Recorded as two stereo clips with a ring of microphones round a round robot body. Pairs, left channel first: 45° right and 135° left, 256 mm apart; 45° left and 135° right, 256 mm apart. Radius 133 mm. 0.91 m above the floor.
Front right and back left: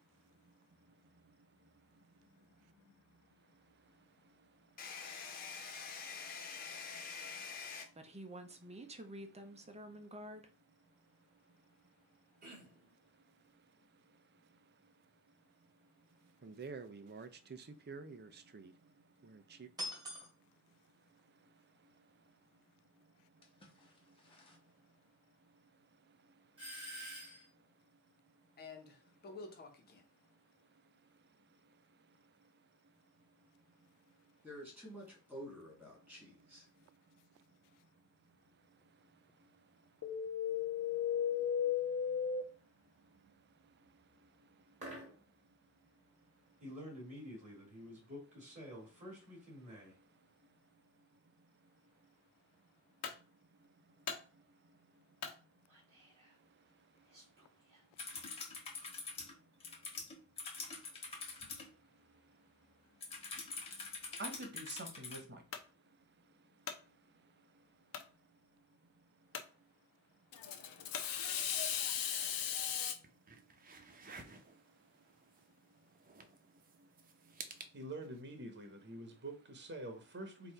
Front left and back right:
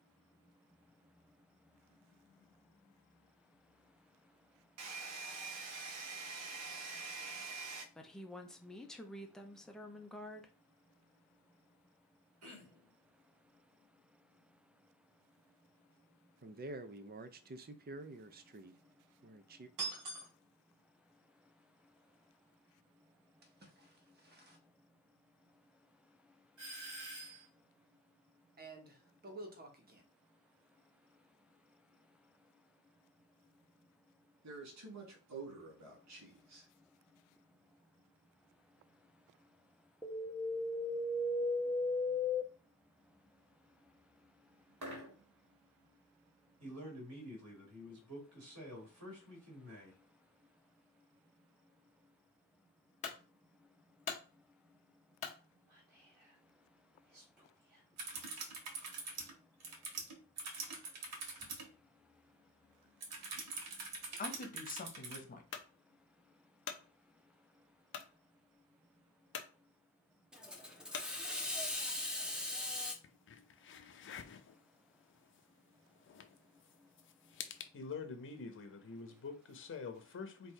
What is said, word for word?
But he wants me to read them, said Ermengarde. From there, we marched to Superior Street, where Chief... And, but we'll talk again. There is too much odor about cheese. He learned immediately that he was booked to sail the first week in May. I could do something with my... He learned immediately that he was booked to sail the first week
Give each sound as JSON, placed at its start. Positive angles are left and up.
{"t": 4.8, "sound": "a hair dryer", "azimuth_deg": -105, "distance_m": 0.8}
{"t": 8.0, "sound": "a woman speaking", "azimuth_deg": 130, "distance_m": 0.7}
{"t": 12.4, "sound": "throat clearing", "azimuth_deg": -170, "distance_m": 2.5}
{"t": 16.4, "sound": "a man speaking", "azimuth_deg": 180, "distance_m": 0.5}
{"t": 19.8, "sound": "breaking glass", "azimuth_deg": -150, "distance_m": 2.0}
{"t": 23.4, "sound": "a splash", "azimuth_deg": -105, "distance_m": 1.2}
{"t": 26.6, "sound": "a doorbell", "azimuth_deg": -155, "distance_m": 3.0}
{"t": 28.6, "sound": "a man speaking", "azimuth_deg": -90, "distance_m": 1.2}
{"t": 34.4, "sound": "a man speaking", "azimuth_deg": -140, "distance_m": 2.0}
{"t": 40.0, "sound": "an alarm", "azimuth_deg": -60, "distance_m": 1.1}
{"t": 44.8, "sound": "a dropped coin", "azimuth_deg": -160, "distance_m": 2.5}
{"t": 46.6, "sound": "a man speaking", "azimuth_deg": -165, "distance_m": 2.5}
{"t": 53.0, "sound": "a clunk", "azimuth_deg": -20, "distance_m": 1.3}
{"t": 55.7, "sound": "whispering", "azimuth_deg": 170, "distance_m": 2.0}
{"t": 58.0, "sound": "typing on a keyboard", "azimuth_deg": -110, "distance_m": 1.1}
{"t": 64.2, "sound": "a woman speaking", "azimuth_deg": 95, "distance_m": 1.1}
{"t": 65.5, "sound": "a clunk", "azimuth_deg": 0, "distance_m": 0.7}
{"t": 70.3, "sound": "a hiss", "azimuth_deg": -50, "distance_m": 0.8}
{"t": 73.0, "sound": "a crack", "azimuth_deg": 80, "distance_m": 0.7}
{"t": 77.7, "sound": "a man speaking", "azimuth_deg": 85, "distance_m": 0.8}